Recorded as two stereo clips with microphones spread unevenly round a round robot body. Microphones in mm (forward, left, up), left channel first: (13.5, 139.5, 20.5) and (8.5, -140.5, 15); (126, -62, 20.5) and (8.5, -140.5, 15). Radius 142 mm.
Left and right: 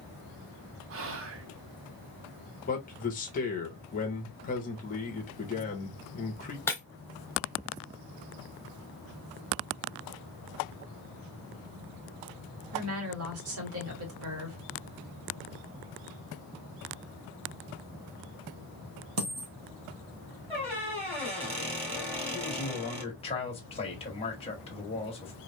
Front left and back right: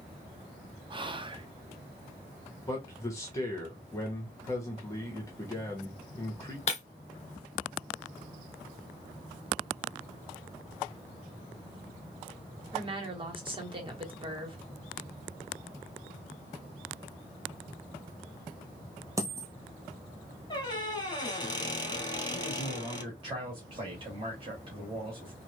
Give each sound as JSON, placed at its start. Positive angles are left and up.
{"t": 0.9, "sound": "whispering", "azimuth_deg": -105, "distance_m": 0.7}
{"t": 2.7, "sound": "a man speaking", "azimuth_deg": 80, "distance_m": 0.9}
{"t": 6.7, "sound": "breaking glass", "azimuth_deg": 10, "distance_m": 0.8}
{"t": 12.7, "sound": "a woman speaking", "azimuth_deg": -105, "distance_m": 1.6}
{"t": 19.2, "sound": "a dropped coin", "azimuth_deg": -80, "distance_m": 1.1}
{"t": 20.5, "sound": "a squeak", "azimuth_deg": -20, "distance_m": 1.5}
{"t": 22.3, "sound": "a man speaking", "azimuth_deg": 155, "distance_m": 1.2}